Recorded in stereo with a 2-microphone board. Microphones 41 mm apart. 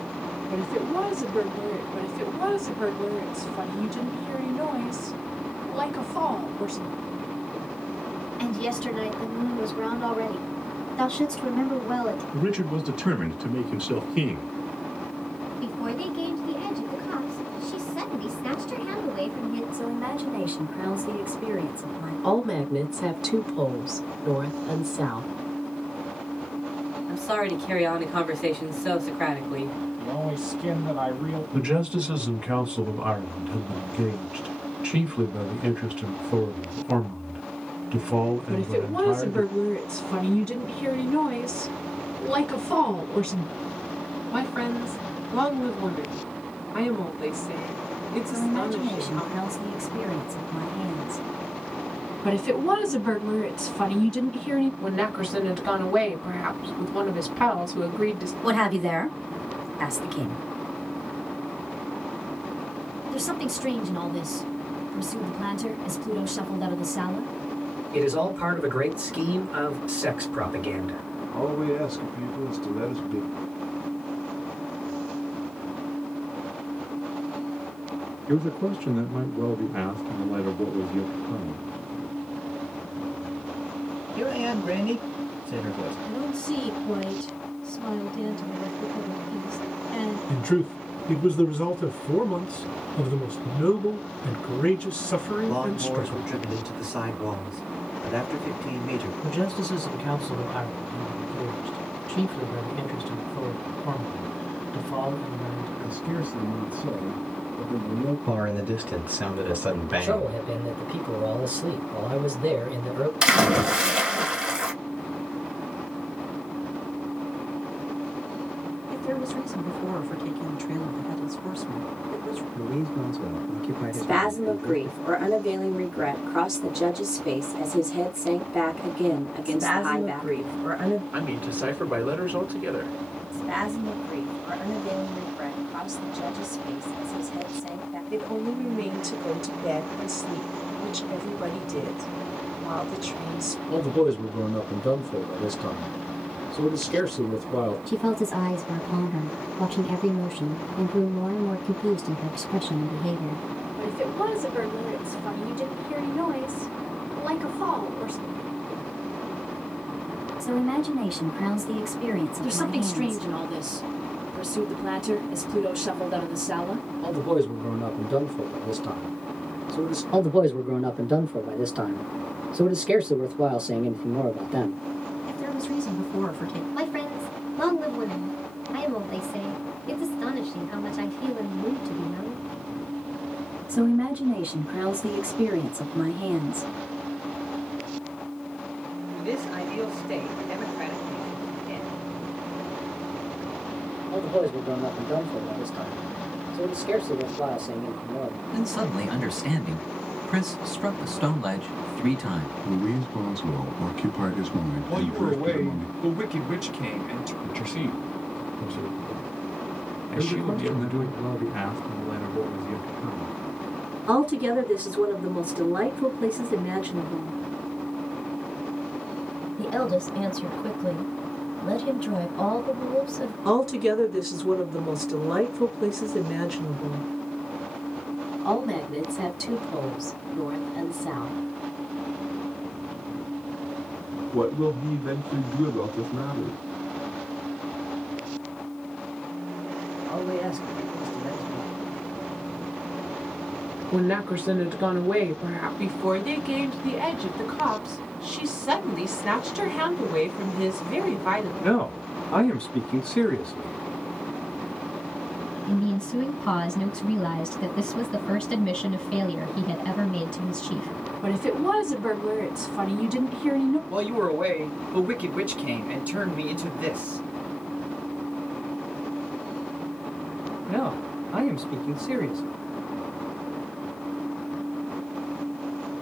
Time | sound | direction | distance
0.5 | a woman speaking | 15° right (ahead or behind) | 1.2 m
1.9 | a woman speaking | centre (ahead or behind) | 1.6 m
8.4 | a woman speaking | 20° left (ahead or behind) | 1.8 m
12.3 | a man speaking | 20° right (ahead or behind) | 1.0 m
15.6 | a woman speaking | 15° left (ahead or behind) | 1.7 m
19.7 | a woman speaking | 40° right (ahead or behind) | 1.6 m
22.2 | a woman speaking | 10° right (ahead or behind) | 1.5 m
27.1 | a man speaking | 5° right (ahead or behind) | 2.0 m
30.0 | a man speaking | 15° right (ahead or behind) | 1.0 m
31.5 | a man speaking | 25° right (ahead or behind) | 1.2 m
38.5 | a woman speaking | 25° left (ahead or behind) | 1.8 m
44.3 | a woman speaking | centre (ahead or behind) | 1.8 m
48.2 | a woman speaking | 10° right (ahead or behind) | 1.5 m
52.2 | a woman speaking | 10° left (ahead or behind) | 1.5 m
54.8 | a woman speaking | 5° right (ahead or behind) | 1.8 m
58.4 | a woman speaking | 10° right (ahead or behind) | 1.0 m
63.1 | a woman speaking | 5° right (ahead or behind) | 1.1 m
67.9 | a man speaking | 30° right (ahead or behind) | 1.8 m
71.3 | a man speaking | 5° right (ahead or behind) | 1.6 m
78.3 | a man speaking | 20° right (ahead or behind) | 1.3 m
84.2 | a man speaking | 40° right (ahead or behind) | 1.8 m
86.0 | a woman speaking | 20° left (ahead or behind) | 1.1 m
90.3 | a man speaking | 20° left (ahead or behind) | 1.1 m
95.5 | a man speaking | 15° right (ahead or behind) | 2 m
99.2 | a man speaking | 15° left (ahead or behind) | 1.8 m
105.8 | a man speaking | 40° right (ahead or behind) | 2 m
108.3 | a man speaking | 45° right (ahead or behind) | 1.6 m
109.9 | a man speaking | 40° right (ahead or behind) | 1.6 m
113.2 | a splash | 25° right (ahead or behind) | 0.8 m
118.9 | a woman speaking | 5° left (ahead or behind) | 1.2 m
122.5 | a man speaking | 15° right (ahead or behind) | 1.3 m
123.9 | a woman speaking | 15° right (ahead or behind) | 2 m
129.4 | a woman speaking | 30° right (ahead or behind) | 2.0 m
131.1 | a man speaking | 45° right (ahead or behind) | 1.3 m
133.3 | a woman speaking | 15° right (ahead or behind) | 1.2 m
138.1 | a woman speaking | 5° right (ahead or behind) | 1.6 m
143.7 | a man speaking | 5° left (ahead or behind) | 1.3 m
147.9 | a woman speaking | 5° left (ahead or behind) | 1.7 m
153.8 | a woman speaking | 40° right (ahead or behind) | 1.5 m
160.4 | a woman speaking | 5° right (ahead or behind) | 1.1 m
162.4 | a woman speaking | 10° right (ahead or behind) | 1.6 m
167.0 | a man speaking | 10° right (ahead or behind) | 1.4 m
170.1 | a man speaking | 25° right (ahead or behind) | 1.1 m
175.3 | a woman speaking | 20° left (ahead or behind) | 1.1 m
176.7 | a woman speaking | 5° left (ahead or behind) | 1.1 m
183.7 | a woman speaking | 25° right (ahead or behind) | 1.6 m
189.1 | a man speaking | 5° right (ahead or behind) | 1.8 m
194.1 | a man speaking | 30° right (ahead or behind) | 1.5 m
198.5 | a man speaking | 10° right (ahead or behind) | 1.0 m
202.6 | a man speaking | 15° right (ahead or behind) | 1.3 m
204.9 | a man speaking | 10° right (ahead or behind) | 1.1 m
207.4 | a man speaking | 20° left (ahead or behind) | 1.2 m
210.2 | a man speaking | centre (ahead or behind) | 1.4 m
214.1 | a woman speaking | 35° right (ahead or behind) | 1.9 m
219.6 | a woman speaking | 20° left (ahead or behind) | 1.6 m
223.4 | a woman speaking | 10° right (ahead or behind) | 1.5 m
228.4 | a woman speaking | 5° right (ahead or behind) | 1.5 m
234.3 | a man speaking | 30° right (ahead or behind) | 1.6 m
240.0 | a man speaking | 25° right (ahead or behind) | 1.2 m
243.9 | a woman speaking | 35° right (ahead or behind) | 1.3 m
245.8 | a woman speaking | 15° right (ahead or behind) | 1.4 m
251.6 | a man speaking | 25° left (ahead or behind) | 1.3 m
255.7 | a woman speaking | 25° left (ahead or behind) | 1.8 m
261.2 | a woman speaking | 15° right (ahead or behind) | 1.3 m
263.9 | a man speaking | 40° right (ahead or behind) | 1.8 m
270.7 | a man speaking | 15° right (ahead or behind) | 1.1 m